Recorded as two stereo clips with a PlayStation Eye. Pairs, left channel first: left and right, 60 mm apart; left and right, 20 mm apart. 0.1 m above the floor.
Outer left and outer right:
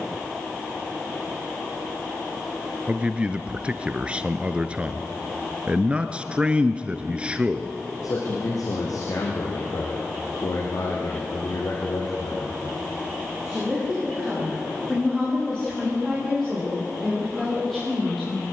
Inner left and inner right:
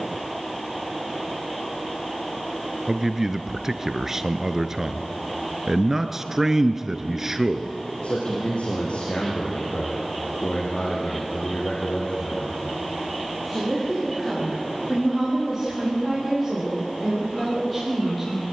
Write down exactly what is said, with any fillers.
I'll give you the particulars some other time. And not strange that he should. Such an insolent scoundrel, going hiding from your recollection. To live in the color, when Muhammad was twenty-five years old, there was well a change in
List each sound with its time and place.
2.9 s a man speaking: 20° right (ahead or behind), 1.2 m
5.7 s a man speaking: 20° right (ahead or behind), 1.2 m
8.0 s a man speaking: 75° left (ahead or behind), 5.5 m
13.4 s a woman speaking: 5° right (ahead or behind), 9 m
14.9 s a woman speaking: 5° left (ahead or behind), 9.5 m